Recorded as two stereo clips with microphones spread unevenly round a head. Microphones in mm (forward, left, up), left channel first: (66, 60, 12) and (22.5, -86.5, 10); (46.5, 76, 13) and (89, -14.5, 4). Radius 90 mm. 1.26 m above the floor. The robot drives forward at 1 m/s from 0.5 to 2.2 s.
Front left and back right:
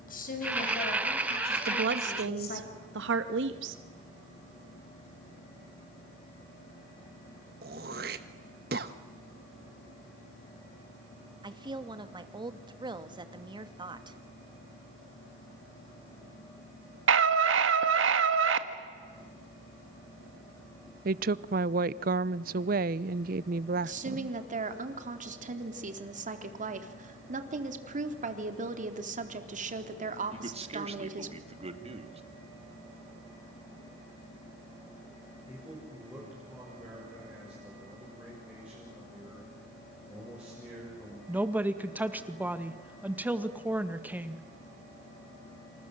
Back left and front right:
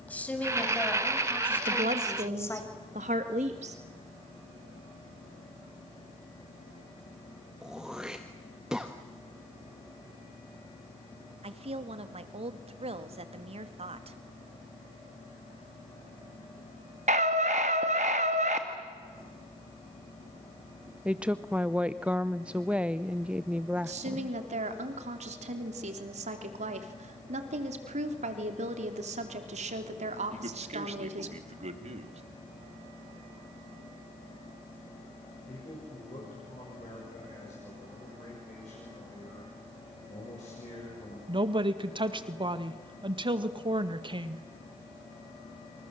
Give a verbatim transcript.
Assuming that the, the blood stains, the heart leaps. I feel one of my old thrills at the mere thought. They took my white garments away and gave me black. Assuming that there are unconscious tendencies in the psychic life, nothing is proved by the ability of the subject to show that their opposites dominate his... You could scarcely believe the good news. People who looked upon America as the one great nation of the earth almost sneered when... Nobody could touch the body until the coroner came.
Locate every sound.
0.1 s a woman speaking: 40° left, 6.5 m; by 2.7 s 50° left, 5.5 m
1.7 s a woman speaking: 95° right, 1.5 m; by 3.8 s 115° right, 1.6 m
7.6 s throat clearing: 150° right, 1.2 m
11.4 s a woman speaking: 45° right, 2.5 m
17.1 s a scream: 120° right, 1.6 m
21.1 s a woman speaking: 145° right, 0.6 m
23.8 s a woman speaking: 65° right, 3 m
30.3 s a man speaking: 55° right, 2.5 m
35.5 s a man speaking: 170° left, 7 m
41.3 s a woman speaking: 25° right, 1.9 m